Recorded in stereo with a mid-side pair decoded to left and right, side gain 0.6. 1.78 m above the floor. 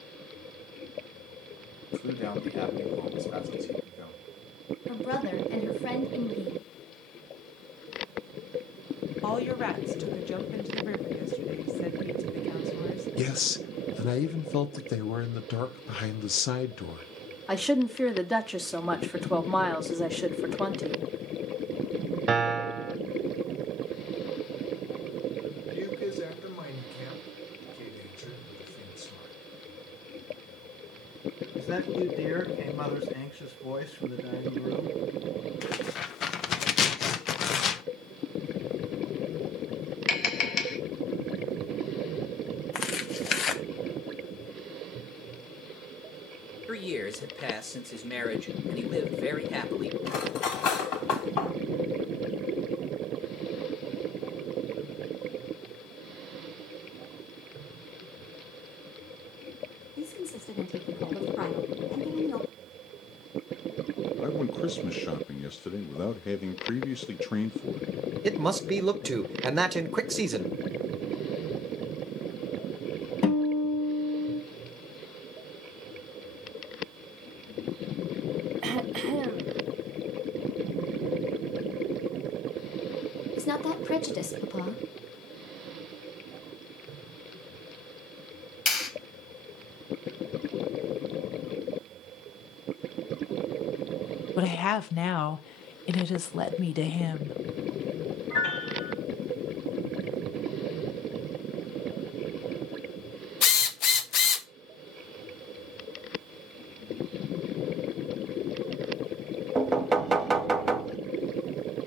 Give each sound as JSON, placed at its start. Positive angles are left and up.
{"t": 1.9, "sound": "a man speaking", "azimuth_deg": 65, "distance_m": 2.5}
{"t": 4.9, "sound": "a woman speaking", "azimuth_deg": 65, "distance_m": 2.5}
{"t": 9.2, "sound": "a woman speaking", "azimuth_deg": 60, "distance_m": 1.2}
{"t": 13.2, "sound": "a man speaking", "azimuth_deg": 65, "distance_m": 0.9}
{"t": 17.5, "sound": "a woman speaking", "azimuth_deg": 5, "distance_m": 1.4}
{"t": 22.3, "sound": "a piano", "azimuth_deg": -40, "distance_m": 1.1}
{"t": 25.7, "sound": "a man speaking", "azimuth_deg": 70, "distance_m": 3.0}
{"t": 31.6, "sound": "a man speaking", "azimuth_deg": 50, "distance_m": 2.0}
{"t": 35.6, "sound": "tearing paper", "azimuth_deg": 50, "distance_m": 0.8}
{"t": 40.1, "sound": "tapping", "azimuth_deg": 50, "distance_m": 1.8}
{"t": 42.8, "sound": "tearing paper", "azimuth_deg": 45, "distance_m": 0.9}
{"t": 46.7, "sound": "a man speaking", "azimuth_deg": 30, "distance_m": 1.7}
{"t": 50.1, "sound": "cutlery clinking", "azimuth_deg": 70, "distance_m": 3.0}
{"t": 60.0, "sound": "a woman speaking", "azimuth_deg": 50, "distance_m": 1.8}
{"t": 64.2, "sound": "a man speaking", "azimuth_deg": 30, "distance_m": 0.6}
{"t": 68.2, "sound": "a man speaking", "azimuth_deg": -25, "distance_m": 1.1}
{"t": 73.2, "sound": "a guitar", "azimuth_deg": 55, "distance_m": 2.5}
{"t": 78.6, "sound": "throat clearing", "azimuth_deg": -60, "distance_m": 0.6}
{"t": 83.4, "sound": "a woman speaking", "azimuth_deg": 65, "distance_m": 1.4}
{"t": 88.7, "sound": "a clap", "azimuth_deg": 40, "distance_m": 2.0}
{"t": 94.4, "sound": "a woman speaking", "azimuth_deg": 60, "distance_m": 0.8}
{"t": 98.3, "sound": "a piano", "azimuth_deg": 70, "distance_m": 3.0}
{"t": 103.4, "sound": "a drill", "azimuth_deg": 60, "distance_m": 1.2}
{"t": 109.5, "sound": "knocking", "azimuth_deg": -20, "distance_m": 1.4}